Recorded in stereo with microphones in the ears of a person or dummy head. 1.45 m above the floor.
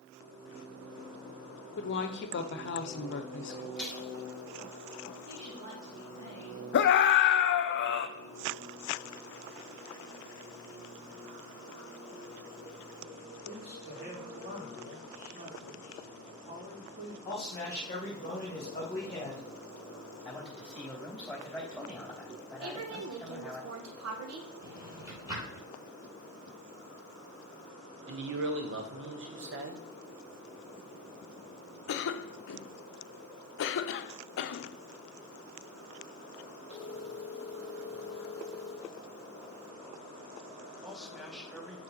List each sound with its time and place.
1.8 s a woman speaking: 50° left (ahead or behind), 0.8 m
3.8 s a splash: 5° right (ahead or behind), 1.2 m
5.3 s a woman speaking: 50° right (ahead or behind), 2 m
6.7 s a scream: 50° left (ahead or behind), 0.6 m
13.4 s a man speaking: 55° right (ahead or behind), 2 m
17.2 s a man speaking: 20° left (ahead or behind), 1.7 m
20.2 s a man speaking: centre (ahead or behind), 3.5 m
22.6 s a woman speaking: 80° right, 0.9 m
24.6 s a drawer: 10° right (ahead or behind), 3.5 m
28.1 s a man speaking: 65° right (ahead or behind), 0.8 m
31.9 s a cough: 65° left (ahead or behind), 0.6 m
36.7 s a phone ringing: 60° right (ahead or behind), 2.0 m
40.8 s a man speaking: 10° right (ahead or behind), 1.3 m